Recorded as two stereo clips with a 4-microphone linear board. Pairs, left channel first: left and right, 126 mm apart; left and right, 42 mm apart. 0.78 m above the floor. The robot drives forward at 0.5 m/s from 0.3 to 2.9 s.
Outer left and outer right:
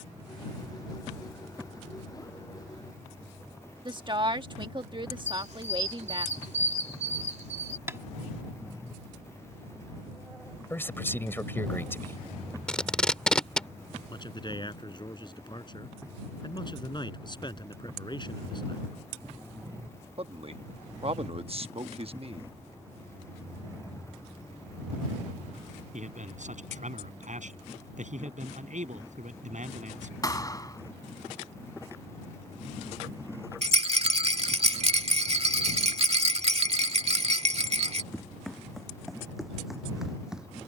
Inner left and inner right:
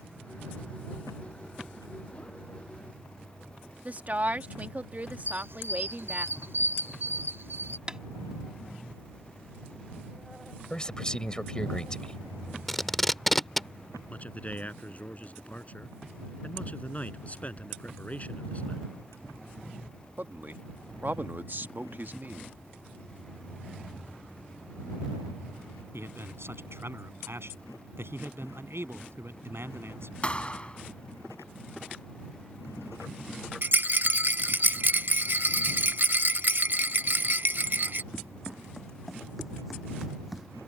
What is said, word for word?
The stars twinkled through the softly waving boughs. First, the proceedings were pure Greek to me. Much of the day after George's departure, and much of the night was spent in the preparation of his letter. Suddenly, Robin Hood spoke his name. He had been in such a tremor of passion that he had been unable to demand an answer.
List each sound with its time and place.
3.9 s a woman speaking: 40° right (ahead or behind)
5.3 s a squeak: 70° right (ahead or behind)
7.9 s tapping: 20° right (ahead or behind)
10.7 s a man speaking: 15° left (ahead or behind)
12.7 s tape being pulled: 10° left (ahead or behind)
14.1 s a man speaking: 40° left (ahead or behind)
20.2 s a man speaking: 50° right (ahead or behind)
25.9 s a man speaking: 75° right (ahead or behind)
30.2 s a thud: 30° left (ahead or behind)
33.6 s a rattle: 55° right (ahead or behind)
38.1 s running footsteps: centre (ahead or behind); by 40.5 s 5° right (ahead or behind)